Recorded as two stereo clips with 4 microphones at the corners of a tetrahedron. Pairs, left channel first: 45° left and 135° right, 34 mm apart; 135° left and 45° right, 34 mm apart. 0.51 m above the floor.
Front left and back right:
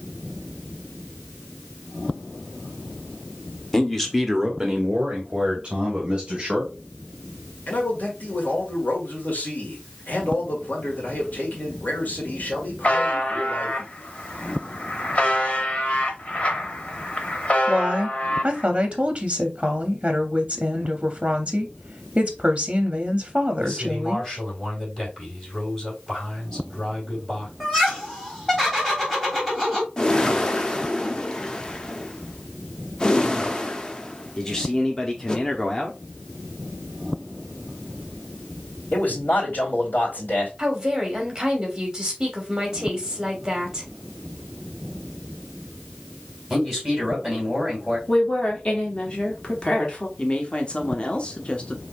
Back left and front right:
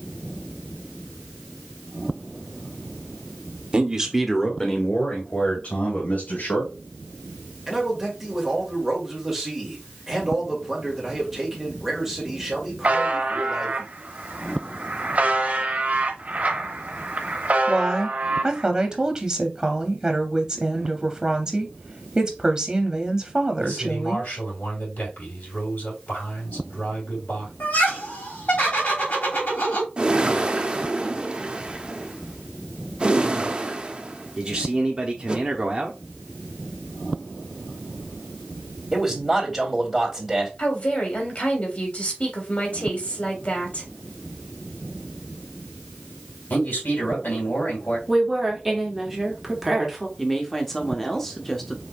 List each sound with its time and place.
3.7 s a man speaking: 15° right, 1.1 m; by 6.7 s 160° left, 3 m
7.7 s a man speaking: 35° left, 1.9 m
12.8 s a buzzer: straight ahead, 1.1 m
17.7 s a woman speaking: 100° right, 0.8 m
23.6 s a man speaking: 120° left, 4 m
27.6 s laughter: 125° left, 3.5 m
30.0 s a whoosh: 5° right, 0.7 m
34.4 s a man speaking: 5° right, 0.9 m
38.9 s a man speaking: 45° left, 2.5 m
40.6 s a woman speaking: 155° left, 1.9 m
46.5 s a man speaking: 135° left, 3.5 m
48.1 s a woman speaking: 40° left, 1.4 m
50.2 s a woman speaking: 60° left, 0.8 m